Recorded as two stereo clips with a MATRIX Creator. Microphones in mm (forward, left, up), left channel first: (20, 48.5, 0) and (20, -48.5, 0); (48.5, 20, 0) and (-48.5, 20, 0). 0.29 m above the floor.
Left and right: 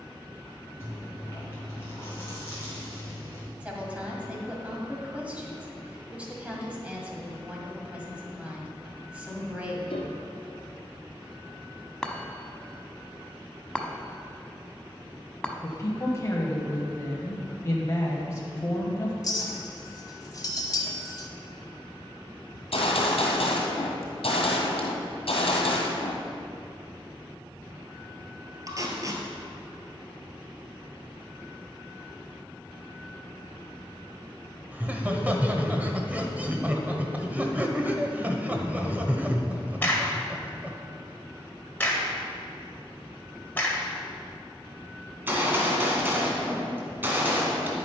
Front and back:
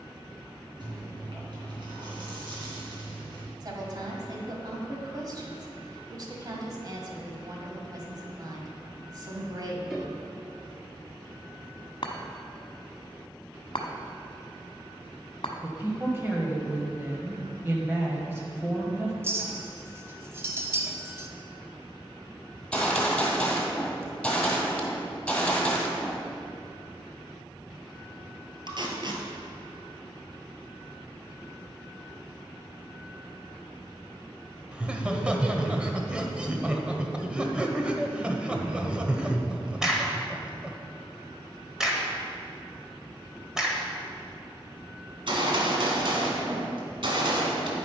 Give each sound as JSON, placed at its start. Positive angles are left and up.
{"t": 0.8, "sound": "chewing", "azimuth_deg": 150, "distance_m": 3.5}
{"t": 3.6, "sound": "a woman speaking", "azimuth_deg": -160, "distance_m": 1.9}
{"t": 9.9, "sound": "a piano", "azimuth_deg": 95, "distance_m": 1.5}
{"t": 12.0, "sound": "a chime", "azimuth_deg": 10, "distance_m": 1.1}
{"t": 15.6, "sound": "a woman speaking", "azimuth_deg": 130, "distance_m": 1.4}
{"t": 19.2, "sound": "a clink", "azimuth_deg": 125, "distance_m": 1.0}
{"t": 22.6, "sound": "a gunshot", "azimuth_deg": 80, "distance_m": 1.8}
{"t": 28.7, "sound": "tape being pulled", "azimuth_deg": -145, "distance_m": 1.4}
{"t": 34.7, "sound": "laughter", "azimuth_deg": -120, "distance_m": 1.0}
{"t": 39.8, "sound": "a crack", "azimuth_deg": 105, "distance_m": 1.6}
{"t": 45.1, "sound": "a gunshot", "azimuth_deg": -155, "distance_m": 1.8}